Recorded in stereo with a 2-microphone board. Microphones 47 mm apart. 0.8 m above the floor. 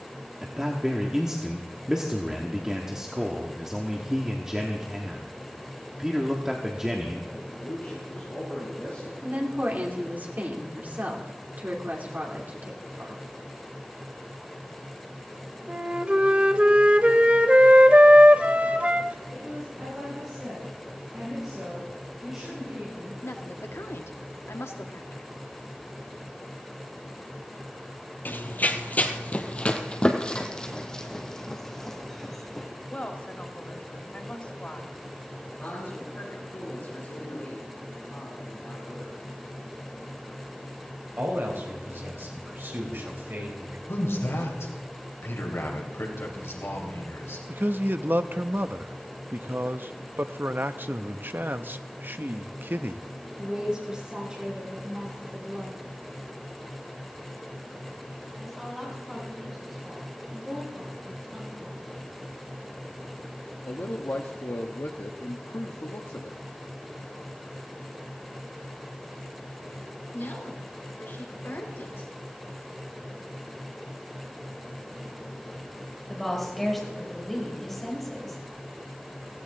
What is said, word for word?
At that very instant, Mister Wren began to scold as only he and Jenny can. Peter looked up at Jenny, and then poor Auntie was fain herself to request Father to take the part. Nothing of the kind. I must look at Well, said Uncle Richard, I must oblige. All else we possess in pursuit shall fade. Who's that? Peter Rabbit pricked up his long ears. Because he had loved her mother. Because, but for an accident of chance, she, Kitty. The waves were saturated with meth of blood. As our last party is described, the whole party is unconscious. A little rice boiled liquor improved the looks of it. No, he burned it. The boss scarcely could believe his senses.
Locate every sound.
0.4 s a man speaking: 15° right (ahead or behind), 1.2 m
7.3 s a man speaking: 30° left (ahead or behind), 8 m
9.2 s a woman speaking: 40° right (ahead or behind), 2.5 m
15.7 s a flute: 30° right (ahead or behind), 0.7 m
19.3 s a woman speaking: 15° right (ahead or behind), 7 m
23.2 s a woman speaking: 65° left (ahead or behind), 1.3 m
28.2 s running footsteps: 45° left (ahead or behind), 1.1 m; by 32.7 s 5° left (ahead or behind), 2.5 m
32.9 s a woman speaking: 30° left (ahead or behind), 1.7 m
35.6 s a man speaking: 40° left (ahead or behind), 5.5 m
41.2 s a man speaking: 55° right (ahead or behind), 3.5 m
43.9 s a man speaking: 65° left (ahead or behind), 3 m
47.5 s a man speaking: 50° right (ahead or behind), 0.6 m
53.4 s a woman speaking: 20° right (ahead or behind), 8 m
58.4 s a woman speaking: 5° right (ahead or behind), 7 m
63.6 s a man speaking: 65° left (ahead or behind), 0.9 m
70.1 s a woman speaking: 55° left (ahead or behind), 3.5 m
76.1 s a woman speaking: 5° left (ahead or behind), 4.5 m